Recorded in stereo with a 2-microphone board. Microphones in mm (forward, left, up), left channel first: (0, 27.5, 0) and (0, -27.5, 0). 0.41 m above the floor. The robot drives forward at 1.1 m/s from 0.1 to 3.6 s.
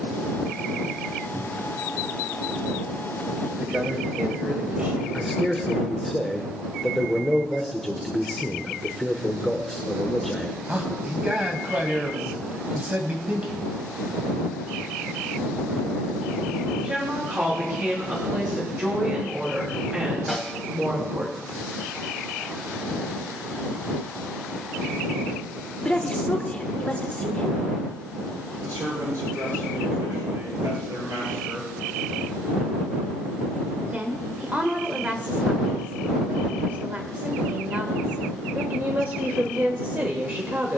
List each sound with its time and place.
1.3 s a cupboard door: 75° right (ahead or behind), 2.5 m; by 1.8 s 65° right (ahead or behind), 2.5 m
3.5 s a man speaking: 25° right (ahead or behind), 2 m
5.1 s a man speaking: 5° left (ahead or behind), 1.2 m
10.7 s a man speaking: 25° right (ahead or behind), 2.5 m
16.8 s a woman speaking: 35° right (ahead or behind), 4.5 m
20.3 s a snare drum: 5° left (ahead or behind), 1.4 m
25.9 s a woman speaking: 20° left (ahead or behind), 1.2 m
28.6 s a man speaking: 75° right (ahead or behind), 7.5 m
33.9 s a woman speaking: 25° right (ahead or behind), 1.6 m
38.5 s a woman speaking: 35° right (ahead or behind), 1.1 m